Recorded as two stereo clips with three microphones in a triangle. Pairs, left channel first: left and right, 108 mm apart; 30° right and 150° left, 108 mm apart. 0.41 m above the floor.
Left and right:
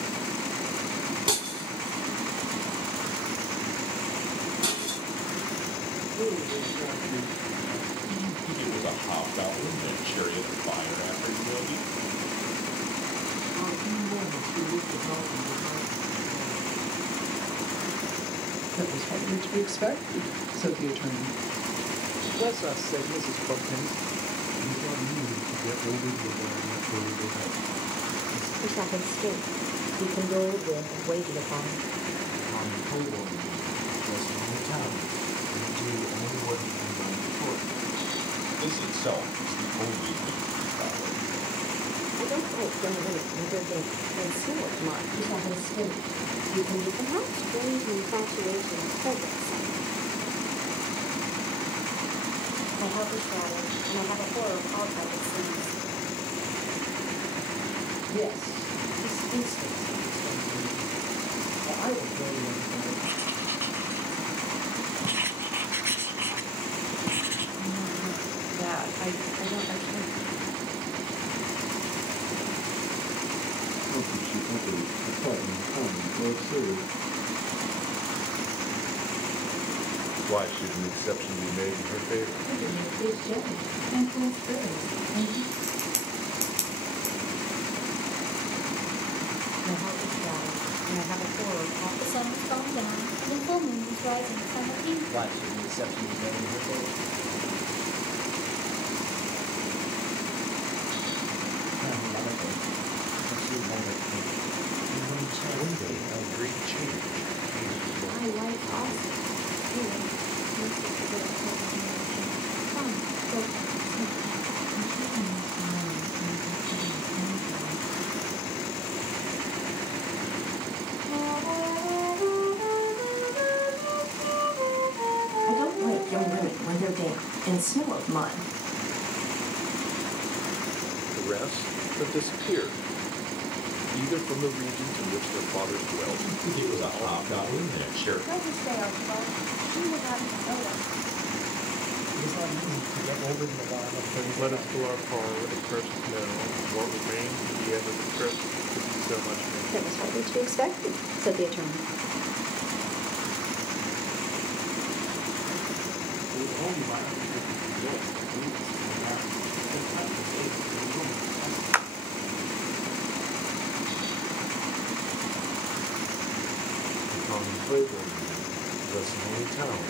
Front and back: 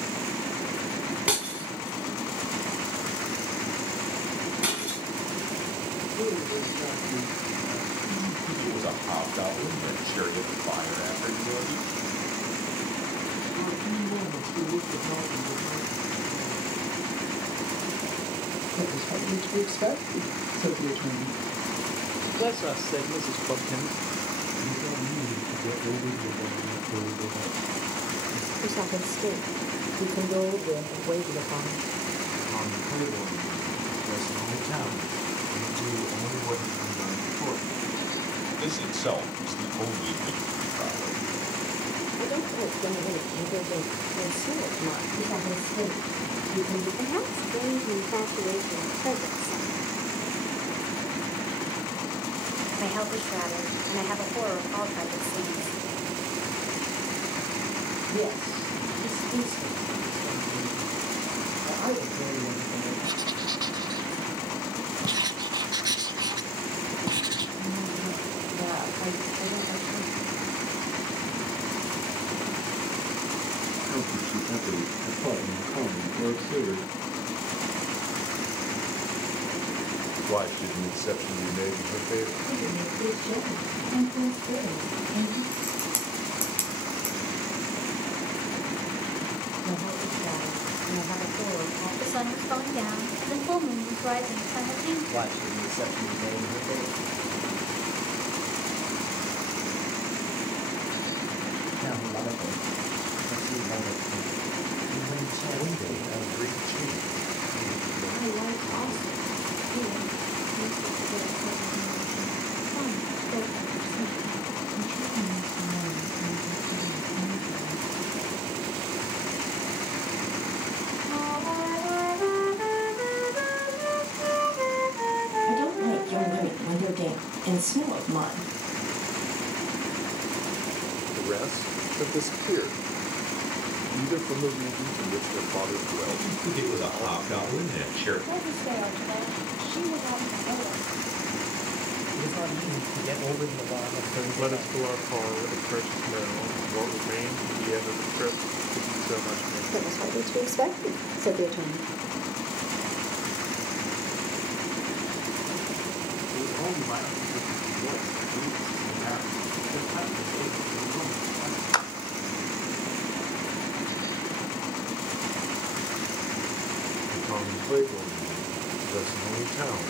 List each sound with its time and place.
1.3 s breaking glass: 135° right, 6.5 m
6.2 s a man speaking: 155° right, 5 m
8.1 s a man speaking: 105° left, 2.0 m
13.5 s a woman speaking: 35° right, 3 m
18.8 s a woman speaking: straight behind, 2 m
22.4 s a man speaking: 105° right, 0.9 m
24.6 s a man speaking: 150° left, 4 m
28.6 s a woman speaking: 170° right, 1.2 m
32.3 s a man speaking: 55° left, 3 m
38.6 s a man speaking: 125° right, 2.5 m
42.2 s a woman speaking: 25° right, 1.1 m
45.2 s a woman speaking: 45° left, 4 m
47.0 s a woman speaking: 75° right, 1.2 m
52.8 s a woman speaking: 60° left, 1.9 m
58.1 s a man speaking: 150° left, 2 m
63.0 s writing: 160° right, 0.7 m
67.6 s a woman speaking: straight behind, 2.5 m
73.9 s a man speaking: 65° left, 2 m
80.3 s a man speaking: 25° left, 1.4 m
82.5 s a woman speaking: 165° left, 4.5 m
85.5 s a crack: 100° right, 3.5 m
89.6 s a woman speaking: 5° left, 2.5 m
92.0 s a woman speaking: 70° left, 2.5 m
95.1 s a man speaking: 150° right, 2 m
101.8 s a man speaking: 90° right, 2.5 m
105.5 s a man speaking: 20° right, 1.2 m
108.0 s a woman speaking: 25° right, 1.8 m
114.8 s a woman speaking: 55° left, 3.5 m
121.1 s a flute: 135° right, 2 m
125.5 s a woman speaking: 155° left, 4.5 m
131.2 s a man speaking: 150° left, 0.8 m
136.1 s a man speaking: 135° right, 6.5 m
138.3 s a woman speaking: 155° left, 3 m
142.2 s a man speaking: 140° right, 1.6 m
144.4 s a man speaking: 145° right, 0.8 m
149.7 s a woman speaking: 170° right, 1.3 m
156.3 s a man speaking: 90° right, 4.5 m
161.7 s a clap: 30° right, 1.0 m
167.0 s a man speaking: 80° left, 1.2 m